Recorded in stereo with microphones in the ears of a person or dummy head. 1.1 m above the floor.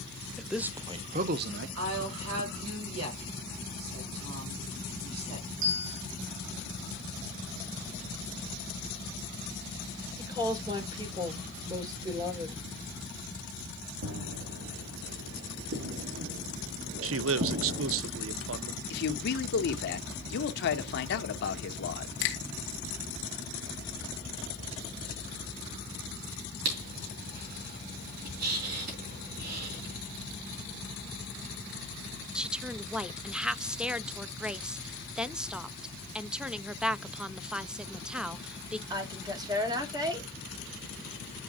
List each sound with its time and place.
0.4 s a man speaking: 10° left (ahead or behind), 0.6 m; by 1.7 s 50° right (ahead or behind), 0.7 m
1.8 s a woman speaking: 75° right (ahead or behind), 6 m
5.6 s a bell: 70° right (ahead or behind), 6.5 m
10.2 s a woman speaking: 25° right (ahead or behind), 3 m
14.0 s footsteps: 75° right (ahead or behind), 4 m; by 18.0 s 45° right (ahead or behind), 2.5 m
17.0 s a man speaking: 60° right (ahead or behind), 0.5 m
18.9 s a man speaking: 60° left (ahead or behind), 1.4 m
22.2 s a finger snap: 65° left (ahead or behind), 1.8 m
26.6 s writing: 55° right (ahead or behind), 3.5 m
32.4 s a woman speaking: 5° right (ahead or behind), 0.6 m
38.9 s a woman speaking: 25° right (ahead or behind), 2 m